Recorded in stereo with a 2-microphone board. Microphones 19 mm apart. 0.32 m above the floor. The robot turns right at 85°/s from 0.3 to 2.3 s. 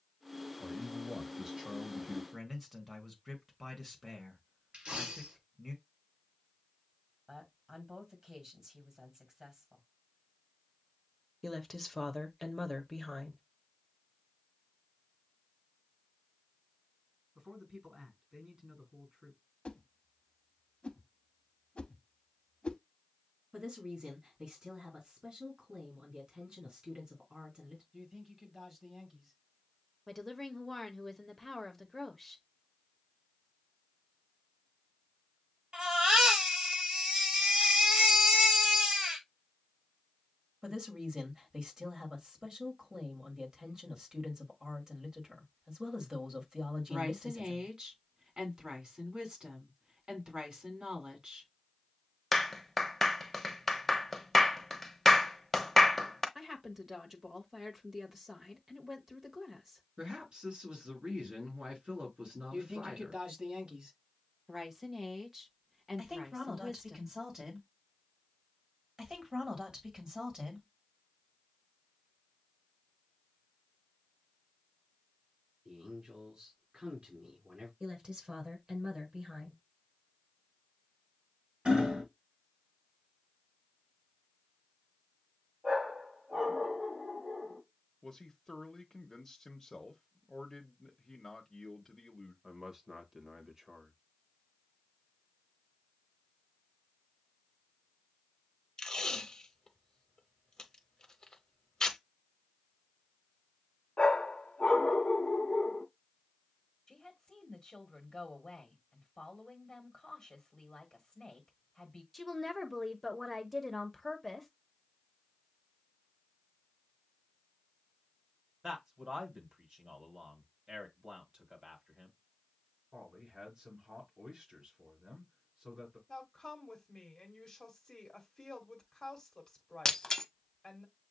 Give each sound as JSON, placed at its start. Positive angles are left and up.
{"t": 0.6, "sound": "a man speaking", "azimuth_deg": 130, "distance_m": 2.0}
{"t": 2.3, "sound": "a man speaking", "side_deg": 0, "distance_m": 1.7}
{"t": 4.7, "sound": "a dropped coin", "side_deg": -70, "distance_m": 3.0}
{"t": 7.3, "sound": "a woman speaking", "side_deg": -30, "distance_m": 2.5}
{"t": 11.4, "sound": "a woman speaking", "side_deg": 5, "distance_m": 0.9}
{"t": 17.4, "sound": "a man speaking", "side_deg": -40, "distance_m": 3.5}
{"t": 19.6, "sound": "a whoosh", "side_deg": 75, "distance_m": 0.6}
{"t": 23.5, "sound": "a woman speaking", "side_deg": -45, "distance_m": 3.0}
{"t": 27.9, "sound": "a man speaking", "side_deg": -15, "distance_m": 2.0}
{"t": 30.1, "sound": "a woman speaking", "side_deg": 10, "distance_m": 0.9}
{"t": 35.7, "sound": "a baby crying", "side_deg": -50, "distance_m": 4.0}
{"t": 40.6, "sound": "a woman speaking", "side_deg": -40, "distance_m": 1.7}
{"t": 46.9, "sound": "a woman speaking", "side_deg": -50, "distance_m": 3.0}
{"t": 52.3, "sound": "a clap", "side_deg": 5, "distance_m": 0.8}
{"t": 56.4, "sound": "a woman speaking", "side_deg": -25, "distance_m": 1.3}
{"t": 60.0, "sound": "a woman speaking", "side_deg": -65, "distance_m": 3.5}
{"t": 62.5, "sound": "a man speaking", "side_deg": -55, "distance_m": 1.8}
{"t": 64.5, "sound": "a woman speaking", "side_deg": -20, "distance_m": 1.1}
{"t": 66.0, "sound": "a woman speaking", "side_deg": -30, "distance_m": 2.0}
{"t": 69.0, "sound": "a woman speaking", "side_deg": -35, "distance_m": 1.8}
{"t": 75.7, "sound": "a man speaking", "side_deg": -55, "distance_m": 3.0}
{"t": 77.8, "sound": "a woman speaking", "side_deg": -50, "distance_m": 4.5}
{"t": 81.7, "sound": "hammering", "side_deg": -65, "distance_m": 1.8}
{"t": 85.6, "sound": "a dog barking", "side_deg": -50, "distance_m": 3.0}
{"t": 88.0, "sound": "a man speaking", "side_deg": 10, "distance_m": 0.9}
{"t": 92.4, "sound": "a man speaking", "side_deg": -30, "distance_m": 1.0}
{"t": 98.8, "sound": "tape being pulled", "side_deg": 35, "distance_m": 0.9}
{"t": 104.0, "sound": "a dog barking", "side_deg": 85, "distance_m": 0.7}
{"t": 106.9, "sound": "a woman speaking", "side_deg": 30, "distance_m": 1.3}
{"t": 112.1, "sound": "a woman speaking", "side_deg": 0, "distance_m": 1.0}
{"t": 118.6, "sound": "a man speaking", "side_deg": -50, "distance_m": 1.6}
{"t": 122.9, "sound": "a man speaking", "side_deg": -60, "distance_m": 3.5}
{"t": 126.1, "sound": "a woman speaking", "side_deg": 30, "distance_m": 1.4}
{"t": 129.8, "sound": "breaking glass", "side_deg": 30, "distance_m": 0.6}